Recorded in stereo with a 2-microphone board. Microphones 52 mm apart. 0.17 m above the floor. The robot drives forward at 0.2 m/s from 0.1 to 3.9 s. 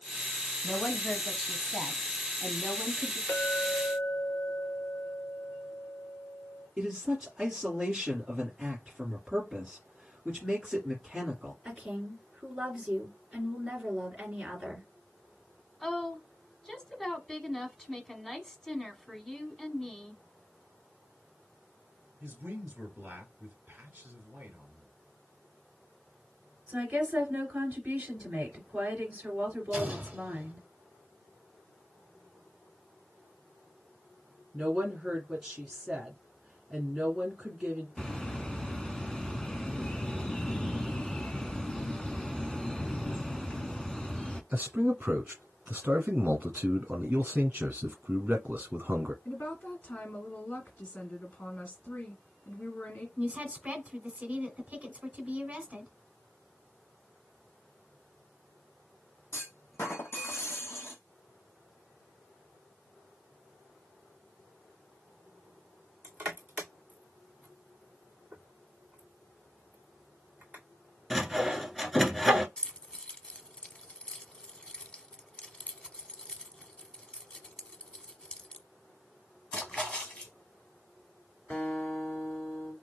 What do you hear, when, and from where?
0.6 s a woman speaking: 25° left (ahead or behind), 1.1 m
3.3 s a clink: 55° left (ahead or behind), 1.5 m
6.8 s a man speaking: 15° right (ahead or behind), 2 m
11.7 s a woman speaking: 15° right (ahead or behind), 2.5 m
15.8 s a woman speaking: 10° left (ahead or behind), 1.1 m
22.2 s a man speaking: 35° right (ahead or behind), 2.5 m
26.7 s a woman speaking: 30° right (ahead or behind), 3 m
29.7 s an explosion: 25° right (ahead or behind), 2.5 m
34.5 s a woman speaking: 10° right (ahead or behind), 1.6 m
38.0 s a bird: 20° left (ahead or behind), 0.5 m
44.5 s a man speaking: 35° right (ahead or behind), 1.2 m
49.2 s a woman speaking: 30° left (ahead or behind), 1.6 m
53.2 s a woman speaking: 25° right (ahead or behind), 1.6 m
59.3 s a clunk: 55° left (ahead or behind), 1.3 m
66.0 s crushing: 30° right (ahead or behind), 2.5 m
71.1 s sawing: 5° right (ahead or behind), 1.0 m
72.6 s keys jangling: 25° left (ahead or behind), 0.7 m
79.5 s a splash: 20° left (ahead or behind), 1.7 m
81.5 s a guitar: 35° left (ahead or behind), 2.5 m